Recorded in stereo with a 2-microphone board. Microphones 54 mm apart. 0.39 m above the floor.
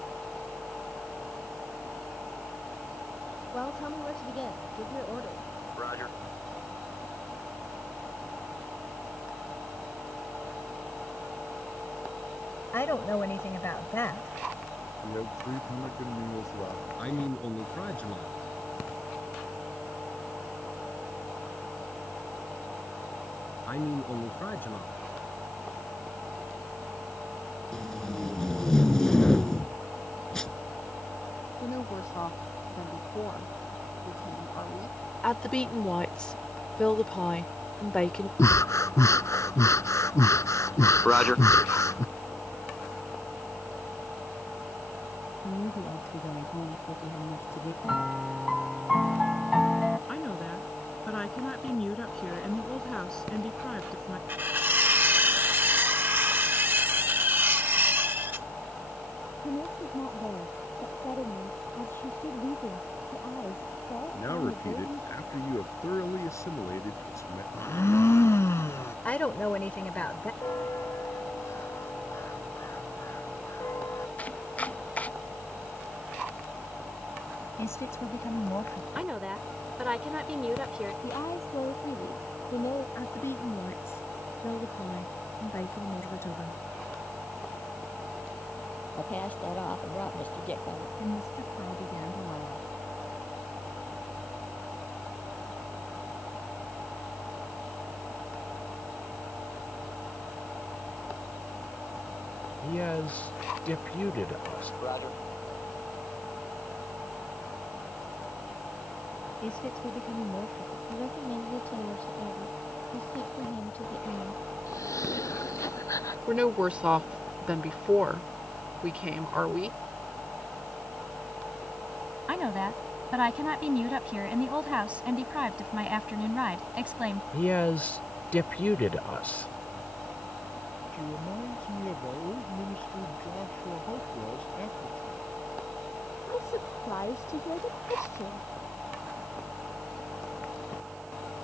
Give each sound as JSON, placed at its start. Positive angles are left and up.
{"t": 3.5, "sound": "a woman speaking", "side_deg": 10}
{"t": 5.8, "sound": "a man speaking", "side_deg": 65}
{"t": 12.7, "sound": "a woman speaking", "side_deg": 50}
{"t": 15.0, "sound": "a man speaking", "side_deg": 75}
{"t": 17.0, "sound": "a man speaking", "side_deg": 25}
{"t": 23.7, "sound": "a man speaking", "side_deg": 35}
{"t": 27.7, "sound": "tape being pulled", "side_deg": 10}
{"t": 31.6, "sound": "a woman speaking", "side_deg": 80}
{"t": 35.2, "sound": "a woman speaking", "side_deg": 20}
{"t": 38.4, "sound": "breathing", "side_deg": 75}
{"t": 41.0, "sound": "a man speaking", "side_deg": 10}
{"t": 45.4, "sound": "a woman speaking", "side_deg": 55}
{"t": 47.8, "sound": "a piano", "side_deg": -5}
{"t": 50.1, "sound": "a woman speaking", "side_deg": 10}
{"t": 54.3, "sound": "cutlery clinking", "side_deg": -40}
{"t": 59.4, "sound": "a woman speaking", "side_deg": 45}
{"t": 64.1, "sound": "a man speaking", "side_deg": 75}
{"t": 67.5, "sound": "a blender", "side_deg": 65}
{"t": 69.0, "sound": "a woman speaking", "side_deg": 30}
{"t": 70.4, "sound": "a bell", "side_deg": 55}
{"t": 74.2, "sound": "chopping", "side_deg": 25}
{"t": 77.6, "sound": "a woman speaking", "side_deg": 65}
{"t": 79.0, "sound": "a woman speaking", "side_deg": -20}
{"t": 81.0, "sound": "a woman speaking", "side_deg": 80}
{"t": 83.0, "sound": "a woman speaking", "side_deg": 50}
{"t": 89.0, "sound": "a woman speaking", "side_deg": 25}
{"t": 91.0, "sound": "a woman speaking", "side_deg": 70}
{"t": 102.6, "sound": "a man speaking", "side_deg": 30}
{"t": 104.8, "sound": "a man speaking", "side_deg": 80}
{"t": 109.4, "sound": "a woman speaking", "side_deg": 20}
{"t": 110.9, "sound": "a woman speaking", "side_deg": 25}
{"t": 114.7, "sound": "laughter", "side_deg": 85}
{"t": 116.3, "sound": "a woman speaking", "side_deg": -20}
{"t": 122.3, "sound": "a woman speaking", "side_deg": -25}
{"t": 127.3, "sound": "a man speaking", "side_deg": 30}
{"t": 130.9, "sound": "a man speaking", "side_deg": 25}
{"t": 136.3, "sound": "a woman speaking", "side_deg": 65}